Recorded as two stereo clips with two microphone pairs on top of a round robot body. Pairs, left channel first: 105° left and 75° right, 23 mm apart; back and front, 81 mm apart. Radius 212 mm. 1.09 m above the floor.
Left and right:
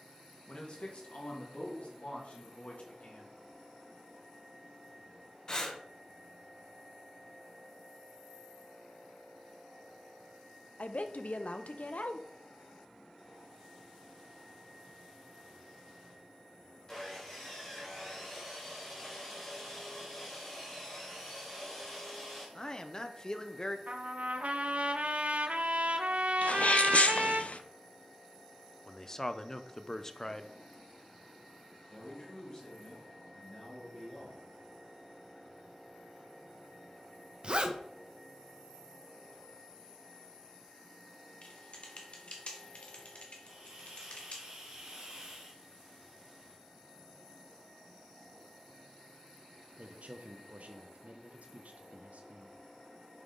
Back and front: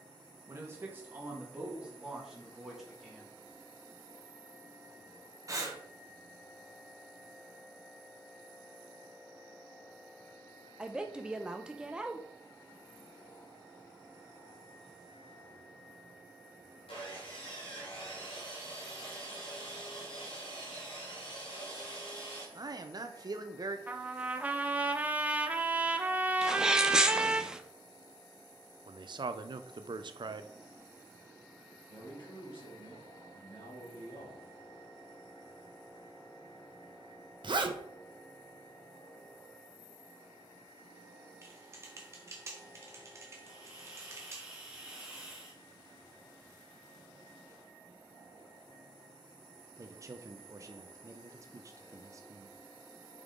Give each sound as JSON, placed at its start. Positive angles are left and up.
{"t": 0.5, "sound": "a man speaking", "azimuth_deg": 60, "distance_m": 1.6}
{"t": 5.5, "sound": "breathing", "azimuth_deg": 50, "distance_m": 1.4}
{"t": 10.8, "sound": "a woman speaking", "azimuth_deg": 80, "distance_m": 0.5}
{"t": 16.9, "sound": "sawing", "azimuth_deg": 165, "distance_m": 1.8}
{"t": 22.6, "sound": "a man speaking", "azimuth_deg": 45, "distance_m": 0.8}
{"t": 23.9, "sound": "a trumpet", "azimuth_deg": -75, "distance_m": 0.9}
{"t": 26.4, "sound": "a sneeze", "azimuth_deg": 85, "distance_m": 0.8}
{"t": 28.9, "sound": "a man speaking", "azimuth_deg": 35, "distance_m": 0.6}
{"t": 31.9, "sound": "a man speaking", "azimuth_deg": 155, "distance_m": 3.5}
{"t": 37.4, "sound": "a zipper", "azimuth_deg": -30, "distance_m": 1.1}
{"t": 41.4, "sound": "typing on a keyboard", "azimuth_deg": 60, "distance_m": 0.5}
{"t": 43.4, "sound": "a hiss", "azimuth_deg": -75, "distance_m": 1.2}
{"t": 49.8, "sound": "a man speaking", "azimuth_deg": -55, "distance_m": 0.6}